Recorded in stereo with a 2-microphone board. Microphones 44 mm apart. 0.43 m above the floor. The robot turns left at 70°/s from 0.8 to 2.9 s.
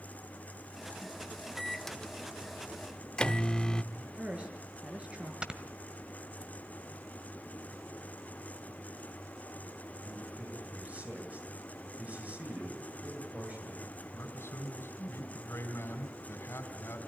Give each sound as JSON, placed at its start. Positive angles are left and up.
{"t": 1.6, "sound": "a microwave", "side_deg": 5, "distance_m": 0.5}
{"t": 3.9, "sound": "a woman speaking", "side_deg": -25, "distance_m": 6.5}
{"t": 5.4, "sound": "snoring", "side_deg": -20, "distance_m": 1.5}
{"t": 10.0, "sound": "a man speaking", "side_deg": -35, "distance_m": 8.0}
{"t": 14.1, "sound": "a man speaking", "side_deg": 70, "distance_m": 3.5}